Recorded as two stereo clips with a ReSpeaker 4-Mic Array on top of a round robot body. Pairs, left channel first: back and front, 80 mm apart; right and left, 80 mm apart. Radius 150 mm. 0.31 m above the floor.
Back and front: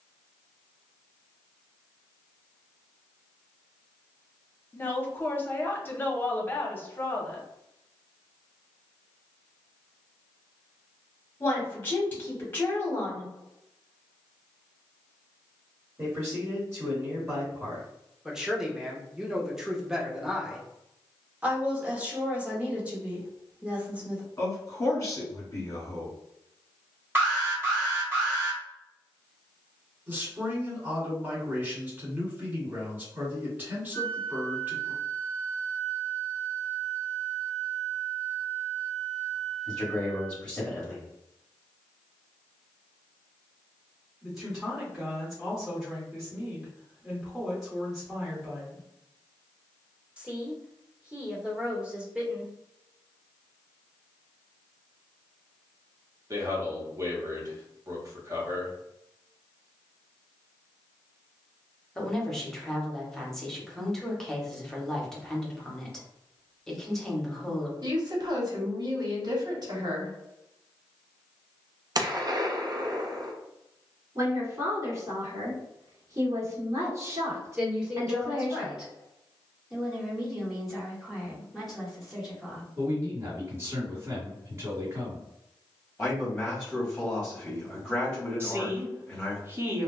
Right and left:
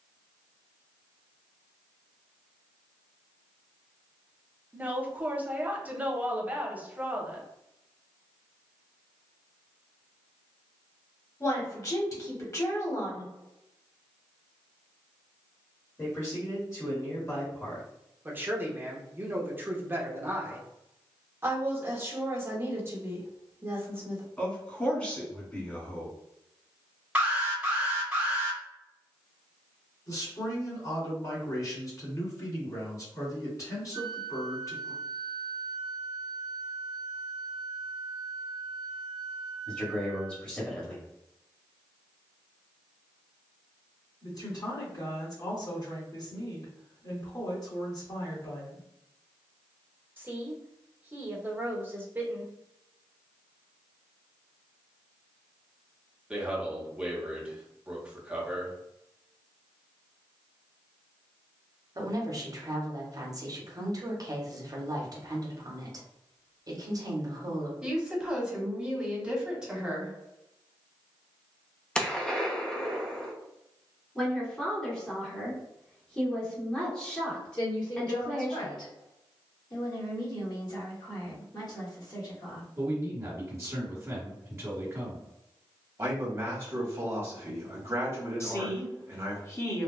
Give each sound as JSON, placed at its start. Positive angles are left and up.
{"t": 4.7, "sound": "a woman speaking", "azimuth_deg": 140, "distance_m": 0.9}
{"t": 11.4, "sound": "a woman speaking", "azimuth_deg": -125, "distance_m": 1.4}
{"t": 16.0, "sound": "a man speaking", "azimuth_deg": -55, "distance_m": 1.6}
{"t": 18.2, "sound": "a man speaking", "azimuth_deg": 75, "distance_m": 1.0}
{"t": 21.4, "sound": "a woman speaking", "azimuth_deg": 60, "distance_m": 1.4}
{"t": 24.4, "sound": "a man speaking", "azimuth_deg": -145, "distance_m": 1.4}
{"t": 27.1, "sound": "an alarm", "azimuth_deg": 30, "distance_m": 1.4}
{"t": 30.1, "sound": "a man speaking", "azimuth_deg": -60, "distance_m": 2.0}
{"t": 33.9, "sound": "a flute", "azimuth_deg": 105, "distance_m": 0.9}
{"t": 39.7, "sound": "a man speaking", "azimuth_deg": -130, "distance_m": 1.4}
{"t": 44.2, "sound": "a woman speaking", "azimuth_deg": -85, "distance_m": 1.9}
{"t": 50.2, "sound": "a woman speaking", "azimuth_deg": 60, "distance_m": 1.6}
{"t": 56.3, "sound": "a man speaking", "azimuth_deg": 20, "distance_m": 1.2}
{"t": 62.0, "sound": "a woman speaking", "azimuth_deg": 95, "distance_m": 1.1}
{"t": 67.8, "sound": "a woman speaking", "azimuth_deg": 10, "distance_m": 1.4}
{"t": 72.0, "sound": "a gunshot", "azimuth_deg": -15, "distance_m": 0.7}
{"t": 74.2, "sound": "a woman speaking", "azimuth_deg": -15, "distance_m": 1.8}
{"t": 77.6, "sound": "a woman speaking", "azimuth_deg": -80, "distance_m": 1.7}
{"t": 79.7, "sound": "a woman speaking", "azimuth_deg": -85, "distance_m": 1.8}
{"t": 82.8, "sound": "a man speaking", "azimuth_deg": 40, "distance_m": 1.7}
{"t": 86.0, "sound": "a man speaking", "azimuth_deg": 115, "distance_m": 1.1}
{"t": 88.4, "sound": "a woman speaking", "azimuth_deg": -50, "distance_m": 1.2}